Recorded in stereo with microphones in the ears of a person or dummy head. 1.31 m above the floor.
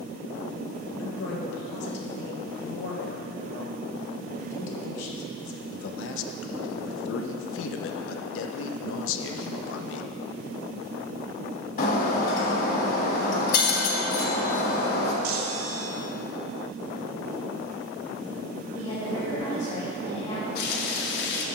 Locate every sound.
1.0 s a woman speaking: 65° left (ahead or behind), 1.7 m
5.7 s a man speaking: 80° left, 0.7 m
11.8 s breaking glass: 50° left (ahead or behind), 2.5 m
15.2 s a chime: 65° right (ahead or behind), 0.9 m
18.7 s a woman speaking: 30° left (ahead or behind), 1.6 m
20.6 s frying: 60° left (ahead or behind), 1.2 m